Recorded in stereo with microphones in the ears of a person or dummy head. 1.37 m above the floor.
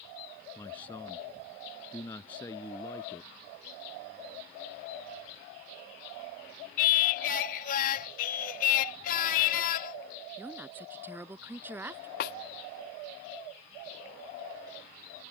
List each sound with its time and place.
0.6 s a man speaking: 30° left (ahead or behind)
6.8 s singing: 70° left (ahead or behind)
10.4 s a woman speaking: 10° right (ahead or behind)
12.2 s a snare drum: 70° left (ahead or behind)